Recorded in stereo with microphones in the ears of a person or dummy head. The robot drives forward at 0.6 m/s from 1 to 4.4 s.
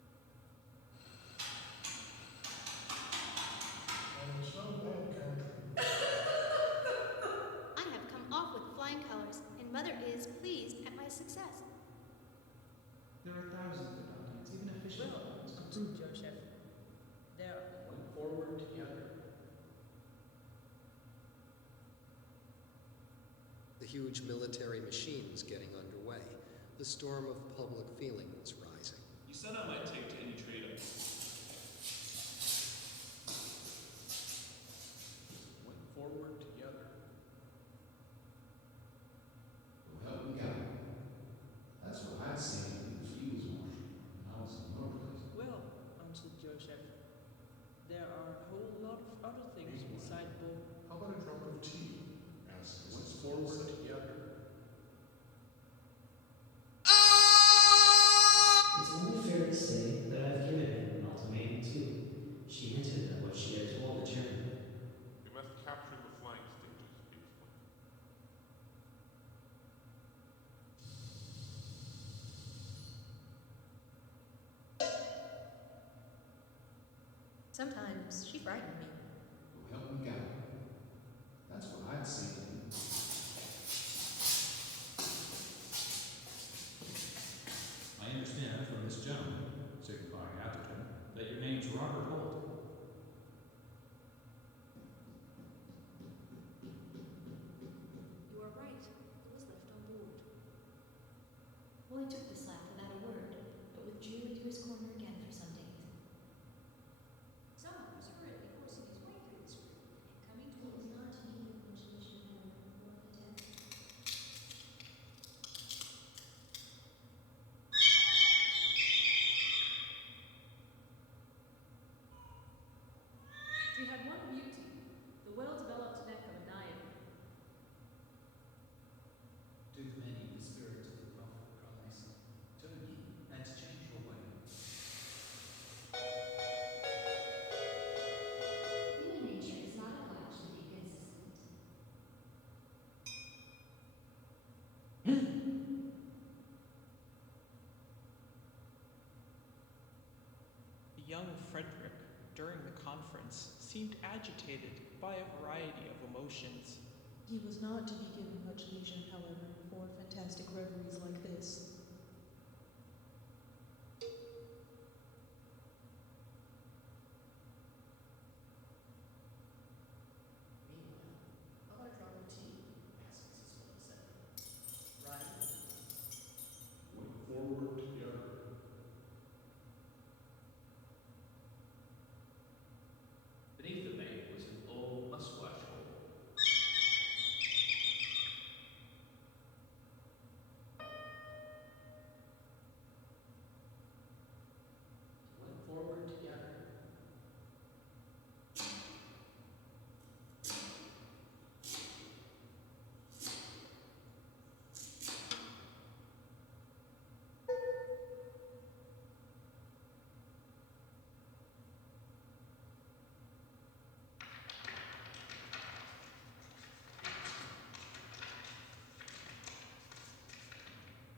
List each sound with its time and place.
1.4 s typing on a keyboard: 55° right (ahead or behind), 3 m; by 4.0 s 80° right, 2.5 m
4.1 s a man speaking: 5° right (ahead or behind), 3 m
5.8 s a giggle: 50° right (ahead or behind), 1.7 m
7.8 s a woman speaking: 70° left (ahead or behind), 0.6 m
13.2 s a man speaking: 50° right (ahead or behind), 1.3 m
14.9 s a woman speaking: 60° left (ahead or behind), 0.9 m
17.7 s a man speaking: 10° right (ahead or behind), 3 m
23.8 s a man speaking: 55° left (ahead or behind), 0.6 m
29.3 s a man speaking: 60° right (ahead or behind), 1.6 m
30.8 s running footsteps: 20° right (ahead or behind), 1.4 m; by 35.4 s 75° right (ahead or behind), 4.5 m
35.5 s a man speaking: 50° left (ahead or behind), 0.8 m
39.9 s a man speaking: 85° right, 2.5 m
45.3 s a woman speaking: 85° left, 0.6 m
49.6 s a man speaking: 10° right (ahead or behind), 1.3 m
52.8 s a man speaking: 65° right (ahead or behind), 1.4 m
56.9 s a scream: 50° left (ahead or behind), 0.7 m
58.7 s a man speaking: 85° right, 3 m
65.2 s a man speaking: 20° left (ahead or behind), 0.8 m
70.8 s a gunshot: centre (ahead or behind), 3 m
74.8 s a cowbell: 25° left (ahead or behind), 0.9 m
77.5 s a woman speaking: 75° left (ahead or behind), 0.6 m
79.5 s a man speaking: 45° left (ahead or behind), 1.7 m
82.7 s running footsteps: 55° right (ahead or behind), 2.5 m; by 87.9 s 5° left (ahead or behind), 4 m
88.0 s a man speaking: 30° right (ahead or behind), 0.9 m
94.8 s footsteps: 15° left (ahead or behind), 1.5 m; by 98.1 s 65° right (ahead or behind), 4.5 m
98.3 s a woman speaking: 75° right (ahead or behind), 0.9 m
101.9 s a woman speaking: 30° right (ahead or behind), 1.4 m
107.6 s a woman speaking: 75° right (ahead or behind), 2 m
110.6 s a woman speaking: 80° right, 2.5 m
113.4 s a crack: 35° left (ahead or behind), 0.7 m
117.7 s a bird: 65° right (ahead or behind), 3 m
122.1 s a cat meowing: 70° right (ahead or behind), 2.5 m
123.7 s a woman speaking: 50° right (ahead or behind), 0.7 m
129.7 s a man speaking: 5° right (ahead or behind), 2.5 m
134.4 s frying: 20° left (ahead or behind), 2.5 m
135.9 s a ringtone: 15° left (ahead or behind), 2.5 m
139.0 s a woman speaking: 85° right, 1.3 m
143.1 s a bell: 70° right (ahead or behind), 0.8 m
145.1 s breathing: 5° right (ahead or behind), 0.7 m
151.0 s a woman speaking: 30° left (ahead or behind), 0.5 m
157.3 s a woman speaking: 20° left (ahead or behind), 0.8 m
164.0 s a cowbell: 45° right (ahead or behind), 0.5 m
170.6 s a man speaking: 45° right (ahead or behind), 2 m
174.4 s keys jangling: 35° left (ahead or behind), 1.2 m
176.8 s a man speaking: 50° right (ahead or behind), 1.2 m
183.6 s a man speaking: 10° left (ahead or behind), 2 m
186.4 s a bird: 70° left (ahead or behind), 1.3 m
190.8 s a piano: 5° left (ahead or behind), 1.1 m
195.2 s a man speaking: 70° right (ahead or behind), 3 m
198.6 s chopping: 65° right (ahead or behind), 1.4 m
205.3 s a snare drum: 35° left (ahead or behind), 0.6 m
207.5 s dishes clattering: 15° left (ahead or behind), 2.0 m
214.2 s a rattle: 70° left (ahead or behind), 1.7 m